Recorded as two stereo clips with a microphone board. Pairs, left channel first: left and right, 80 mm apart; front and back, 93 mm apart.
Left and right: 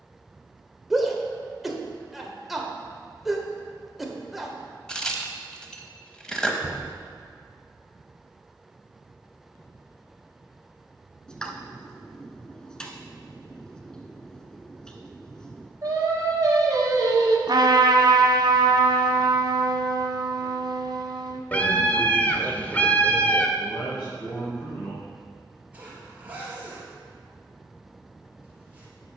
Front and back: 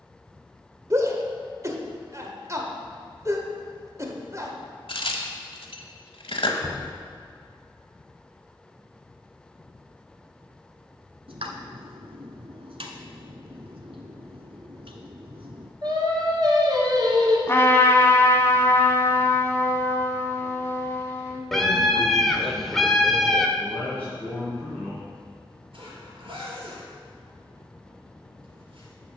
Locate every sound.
0.9 s a shout: 175° right, 1.3 m
4.9 s a crack: 10° left, 1.0 m
6.6 s knocking: 105° right, 2 m
11.3 s a pop: 170° left, 1.0 m
15.8 s singing: 135° right, 2 m
17.5 s a trumpet: 65° right, 1.1 m
21.5 s a scream: 80° left, 1.0 m
23.6 s a man speaking: 75° left, 3 m
25.7 s a zipper: 160° right, 3 m